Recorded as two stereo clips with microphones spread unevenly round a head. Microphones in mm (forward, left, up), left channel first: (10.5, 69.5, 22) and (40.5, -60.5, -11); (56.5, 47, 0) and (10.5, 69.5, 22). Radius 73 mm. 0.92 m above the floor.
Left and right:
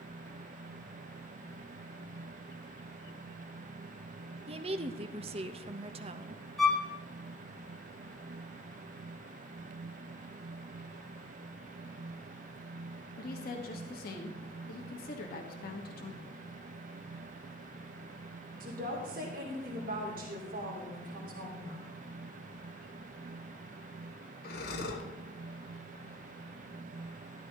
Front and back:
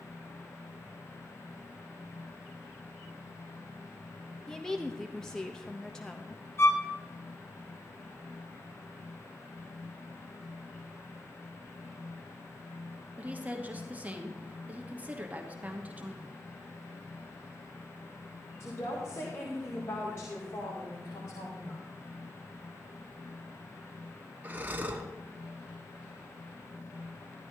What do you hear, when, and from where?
4.5 s a woman speaking: 90° right, 0.6 m
6.6 s a violin: 15° left, 2 m
13.2 s a woman speaking: 85° left, 1.2 m
18.6 s a woman speaking: 75° right, 2.5 m
24.4 s breathing: 90° left, 1.5 m